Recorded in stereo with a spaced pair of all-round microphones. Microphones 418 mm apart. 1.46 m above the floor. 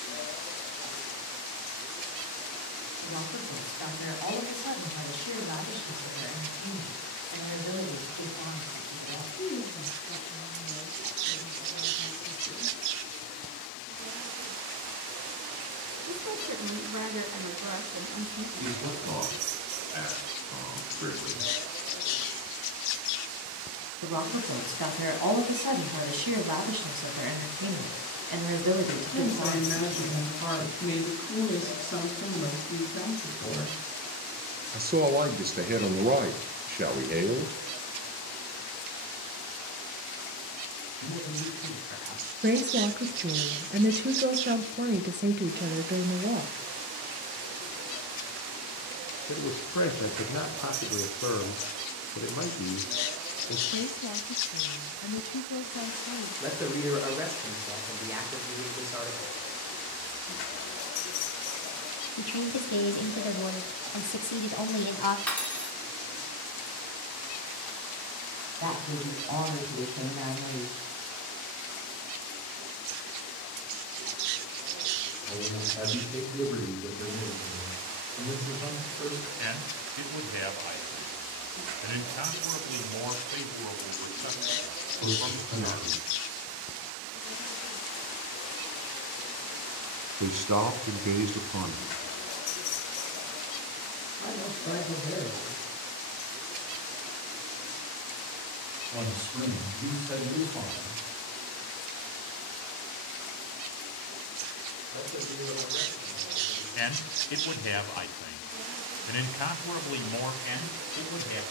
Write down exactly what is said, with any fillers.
Robert Brooks got there all of a sudden by the sheer lavishness of their entertainment and their ability to keep on something else. Rather an aggressive and these what thoughts at um, Grizzly. The Rockford Boats got there all of a sudden by the sheer lavishness of their entertainment and their ability to keep on imagine how hard maybe the coolest something must be done for. I saw a light just ahead on the right. Shall we hail? Grace walked with Julia, and the two girls found plenty to say to each other during the walk. It was French, I could not possibly affirm, but it might be. Grace walked with Julia, and the two girls found plenty. Let the reader arrest himself and be active reading this article. He trained his gaze into the void and succeeded only in up. That gave you honor to the canine age. I will not have you take liberty with their name. And this was on the first. And it would have, I think, an incomparably more favorable reception from the start. They stopped and gazed upon him. I know Frank O'Hara. One spring, you said you were fine. And it would have, I think, an incomparably more, and it would have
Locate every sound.
3.0 s a woman speaking: 70° left (ahead or behind), 2 m
9.4 s a woman speaking: 30° left (ahead or behind), 4 m
16.1 s a woman speaking: 50° right (ahead or behind), 1.1 m
18.6 s a man speaking: 40° right (ahead or behind), 1.7 m
24.0 s a woman speaking: 55° right (ahead or behind), 1.4 m
29.1 s a woman speaking: 35° left (ahead or behind), 3.5 m
34.7 s a man speaking: 20° right (ahead or behind), 0.8 m
41.0 s a man speaking: 85° left, 1.7 m
42.4 s a woman speaking: 25° right (ahead or behind), 0.9 m
49.3 s a man speaking: 45° left (ahead or behind), 0.8 m
53.7 s a woman speaking: 65° left (ahead or behind), 0.6 m
56.4 s a man speaking: 5° right (ahead or behind), 2 m
62.2 s a woman speaking: 70° left (ahead or behind), 0.9 m
65.3 s cutlery clinking: 5° left (ahead or behind), 1.9 m
68.6 s a woman speaking: 70° left (ahead or behind), 2.5 m
75.3 s a man speaking: 5° right (ahead or behind), 4 m
79.4 s a man speaking: 85° right, 1.1 m
85.0 s a man speaking: 65° right (ahead or behind), 3 m
90.2 s a man speaking: 50° right (ahead or behind), 0.8 m
94.2 s a man speaking: 30° left (ahead or behind), 4 m
98.9 s a man speaking: 5° right (ahead or behind), 4.5 m
104.9 s a man speaking: 55° right (ahead or behind), 6 m
106.8 s a man speaking: 70° left (ahead or behind), 0.8 m
110.4 s a man speaking: 55° left (ahead or behind), 1.9 m